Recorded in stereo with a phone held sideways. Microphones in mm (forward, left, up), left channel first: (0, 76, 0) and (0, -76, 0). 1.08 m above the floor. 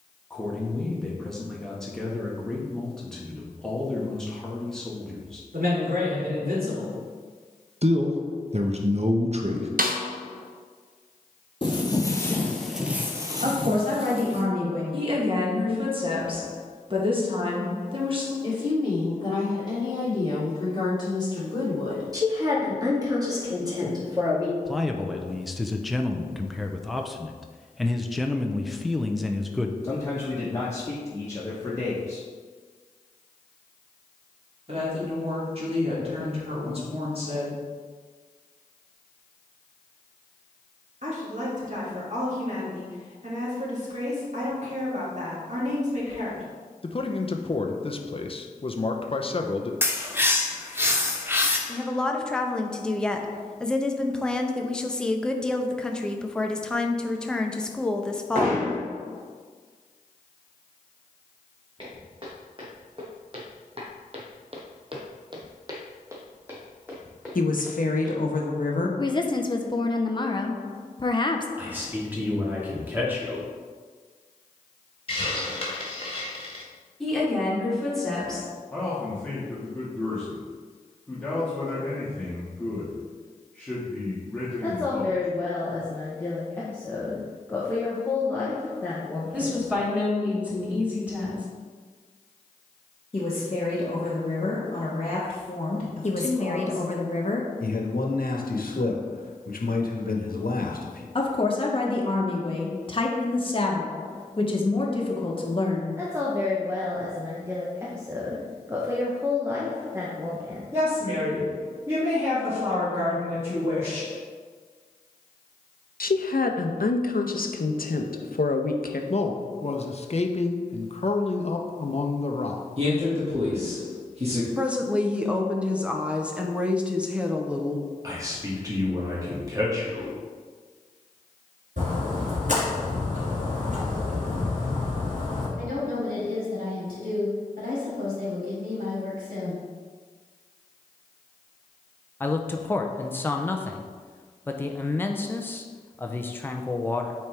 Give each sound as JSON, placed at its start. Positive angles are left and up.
{"t": 0.3, "sound": "a man speaking", "side_deg": 5, "distance_m": 1.6}
{"t": 5.5, "sound": "a man speaking", "side_deg": -80, "distance_m": 2.5}
{"t": 7.8, "sound": "a man speaking", "side_deg": -45, "distance_m": 0.7}
{"t": 9.8, "sound": "a snare drum", "side_deg": -70, "distance_m": 0.8}
{"t": 11.6, "sound": "footsteps", "side_deg": 35, "distance_m": 1.4}
{"t": 13.4, "sound": "a woman speaking", "side_deg": -70, "distance_m": 2.0}
{"t": 14.9, "sound": "a woman speaking", "side_deg": -35, "distance_m": 1.6}
{"t": 18.4, "sound": "a woman speaking", "side_deg": 30, "distance_m": 3.0}
{"t": 22.1, "sound": "a woman speaking", "side_deg": -25, "distance_m": 2.0}
{"t": 24.6, "sound": "a man speaking", "side_deg": 0, "distance_m": 0.6}
{"t": 29.8, "sound": "a man speaking", "side_deg": 20, "distance_m": 1.0}
{"t": 34.7, "sound": "a woman speaking", "side_deg": -40, "distance_m": 2.5}
{"t": 41.0, "sound": "a woman speaking", "side_deg": -50, "distance_m": 2.5}
{"t": 46.8, "sound": "a man speaking", "side_deg": 40, "distance_m": 0.7}
{"t": 49.8, "sound": "a bird", "side_deg": -15, "distance_m": 0.7}
{"t": 51.7, "sound": "a woman speaking", "side_deg": 5, "distance_m": 0.7}
{"t": 58.4, "sound": "hammering", "side_deg": -70, "distance_m": 2.0}
{"t": 61.8, "sound": "footsteps", "side_deg": -35, "distance_m": 3.0}
{"t": 67.3, "sound": "a woman speaking", "side_deg": 65, "distance_m": 1.1}
{"t": 69.0, "sound": "a woman speaking", "side_deg": 30, "distance_m": 0.6}
{"t": 71.6, "sound": "a man speaking", "side_deg": -15, "distance_m": 1.9}
{"t": 75.1, "sound": "a hiss", "side_deg": 40, "distance_m": 1.7}
{"t": 77.0, "sound": "a woman speaking", "side_deg": 0, "distance_m": 2.5}
{"t": 78.7, "sound": "a man speaking", "side_deg": 10, "distance_m": 1.8}
{"t": 84.6, "sound": "a woman speaking", "side_deg": 15, "distance_m": 1.1}
{"t": 89.3, "sound": "a woman speaking", "side_deg": -10, "distance_m": 3.0}
{"t": 93.1, "sound": "a woman speaking", "side_deg": 45, "distance_m": 1.3}
{"t": 96.0, "sound": "a woman speaking", "side_deg": 50, "distance_m": 1.1}
{"t": 97.6, "sound": "a man speaking", "side_deg": 75, "distance_m": 1.1}
{"t": 101.2, "sound": "a woman speaking", "side_deg": 35, "distance_m": 1.0}
{"t": 106.0, "sound": "a woman speaking", "side_deg": -15, "distance_m": 0.9}
{"t": 110.7, "sound": "a woman speaking", "side_deg": -15, "distance_m": 2.5}
{"t": 116.0, "sound": "a woman speaking", "side_deg": 75, "distance_m": 0.7}
{"t": 119.1, "sound": "a man speaking", "side_deg": 45, "distance_m": 0.7}
{"t": 122.8, "sound": "a man speaking", "side_deg": -45, "distance_m": 1.9}
{"t": 124.6, "sound": "a woman speaking", "side_deg": -5, "distance_m": 0.7}
{"t": 128.0, "sound": "a man speaking", "side_deg": -25, "distance_m": 2.0}
{"t": 131.8, "sound": "a splash", "side_deg": -55, "distance_m": 2.5}
{"t": 135.6, "sound": "a woman speaking", "side_deg": -70, "distance_m": 3.0}
{"t": 142.2, "sound": "a man speaking", "side_deg": 15, "distance_m": 0.6}